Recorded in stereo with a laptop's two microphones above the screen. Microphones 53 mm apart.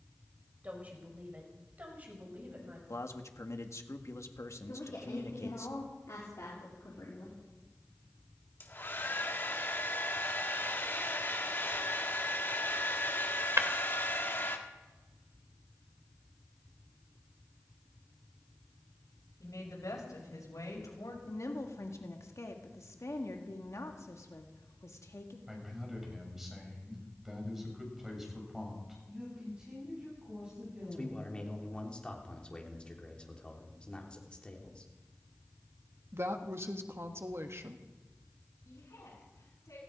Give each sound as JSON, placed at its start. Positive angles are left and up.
{"t": 0.6, "sound": "a woman speaking", "side_deg": -25, "distance_m": 5.0}
{"t": 2.9, "sound": "a man speaking", "side_deg": 60, "distance_m": 1.6}
{"t": 4.7, "sound": "a woman speaking", "side_deg": 75, "distance_m": 3.0}
{"t": 8.6, "sound": "a hair dryer", "side_deg": 40, "distance_m": 1.7}
{"t": 13.6, "sound": "breaking glass", "side_deg": -55, "distance_m": 1.7}
{"t": 19.4, "sound": "a woman speaking", "side_deg": 85, "distance_m": 5.0}
{"t": 21.2, "sound": "a woman speaking", "side_deg": 60, "distance_m": 1.7}
{"t": 25.5, "sound": "a man speaking", "side_deg": -5, "distance_m": 7.0}
{"t": 29.1, "sound": "a woman speaking", "side_deg": -15, "distance_m": 8.5}
{"t": 30.9, "sound": "a man speaking", "side_deg": 20, "distance_m": 3.5}
{"t": 36.1, "sound": "a woman speaking", "side_deg": -50, "distance_m": 1.5}
{"t": 38.6, "sound": "a woman speaking", "side_deg": 60, "distance_m": 9.0}